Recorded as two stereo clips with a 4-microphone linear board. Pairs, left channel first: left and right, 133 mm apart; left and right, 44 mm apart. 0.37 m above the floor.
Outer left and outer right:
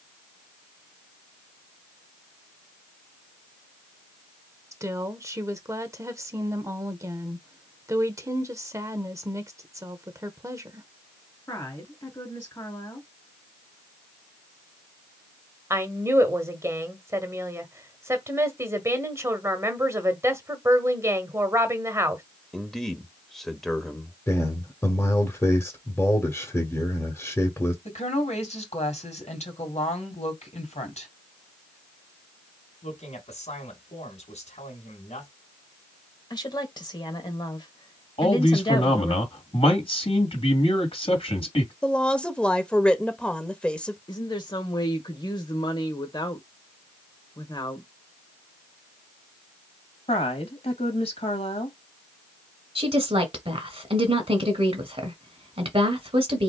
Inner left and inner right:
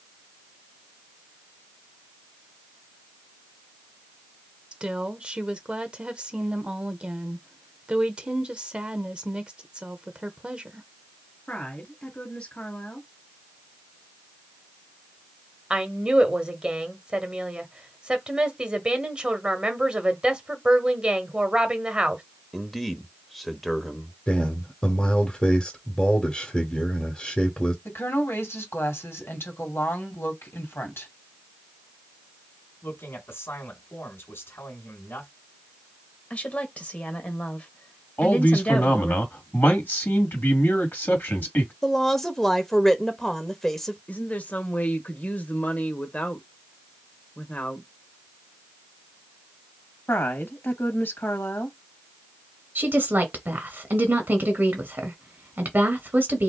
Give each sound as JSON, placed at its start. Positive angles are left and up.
{"t": 4.7, "sound": "a woman speaking", "side_deg": -25, "distance_m": 0.8}
{"t": 11.5, "sound": "a woman speaking", "side_deg": 25, "distance_m": 2.5}
{"t": 15.7, "sound": "a woman speaking", "side_deg": -20, "distance_m": 1.2}
{"t": 22.5, "sound": "a man speaking", "side_deg": 5, "distance_m": 1.0}
{"t": 24.3, "sound": "a man speaking", "side_deg": 15, "distance_m": 1.3}
{"t": 27.9, "sound": "a woman speaking", "side_deg": 65, "distance_m": 2.5}
{"t": 32.8, "sound": "a man speaking", "side_deg": 65, "distance_m": 2.0}
{"t": 36.3, "sound": "a woman speaking", "side_deg": 35, "distance_m": 1.7}
{"t": 38.2, "sound": "a man speaking", "side_deg": 50, "distance_m": 2.5}
{"t": 41.8, "sound": "a woman speaking", "side_deg": 10, "distance_m": 1.0}
{"t": 44.1, "sound": "a woman speaking", "side_deg": 35, "distance_m": 1.0}
{"t": 50.1, "sound": "a woman speaking", "side_deg": 50, "distance_m": 1.8}
{"t": 52.8, "sound": "a woman speaking", "side_deg": -50, "distance_m": 2.0}